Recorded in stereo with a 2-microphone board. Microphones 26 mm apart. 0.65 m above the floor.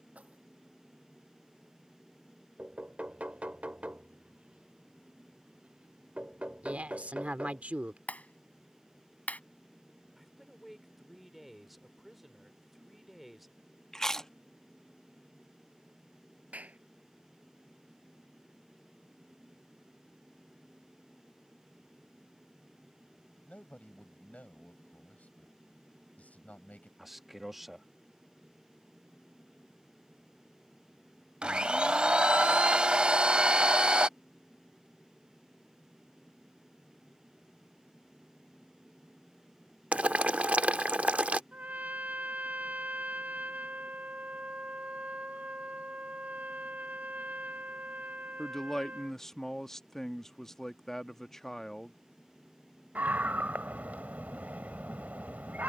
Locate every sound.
0.1 s keys jangling: 60° right (ahead or behind)
2.6 s knocking: 50° right (ahead or behind)
6.6 s a woman speaking: 55° right (ahead or behind)
8.1 s a clap: 65° left (ahead or behind)
10.2 s a man speaking: 5° right (ahead or behind)
13.9 s chewing: 20° left (ahead or behind)
16.5 s a clap: 60° right (ahead or behind)
23.4 s a man speaking: 60° left (ahead or behind)
27.0 s a man speaking: 5° right (ahead or behind)
31.4 s a blender: 40° right (ahead or behind)
39.9 s boiling: 55° right (ahead or behind)
41.5 s a trumpet: 70° right (ahead or behind)
48.4 s a man speaking: 15° left (ahead or behind)
53.0 s a scream: 75° right (ahead or behind)